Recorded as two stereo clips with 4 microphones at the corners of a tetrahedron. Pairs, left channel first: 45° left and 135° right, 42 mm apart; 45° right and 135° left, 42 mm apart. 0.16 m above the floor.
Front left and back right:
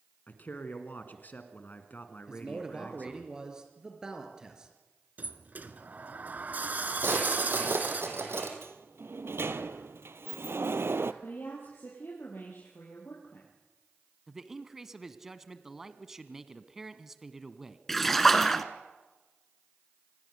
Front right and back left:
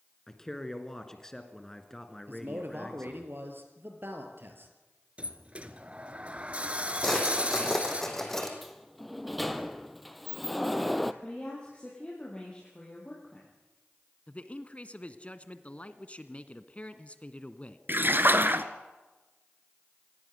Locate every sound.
0.3 s a man speaking: 25° left, 2 m
2.3 s a man speaking: 150° left, 4 m
5.2 s a sliding door: 175° right, 1.2 m
7.0 s a drawer: 130° right, 3.5 m
8.6 s a sliding door: 135° right, 1.0 m
11.2 s a woman speaking: 15° left, 5 m
14.3 s a man speaking: 60° right, 1.2 m
17.9 s a splash: 125° left, 1.2 m